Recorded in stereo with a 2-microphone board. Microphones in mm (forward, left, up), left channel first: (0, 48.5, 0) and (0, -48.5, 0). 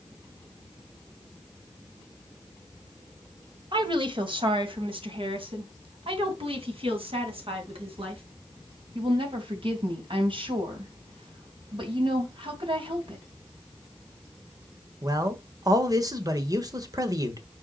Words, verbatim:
I really feel sorry for Mister Harrison. I don't believe he feels satisfied with his life. He will never forgive me, I'm sure. But you know, how could I help it? Well, all this is but a useless prelude.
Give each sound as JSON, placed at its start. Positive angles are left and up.
{"t": 3.7, "sound": "a woman speaking", "side_deg": -55, "distance_m": 1.7}
{"t": 8.9, "sound": "a woman speaking", "side_deg": -65, "distance_m": 3.0}
{"t": 15.0, "sound": "a man speaking", "side_deg": -40, "distance_m": 1.4}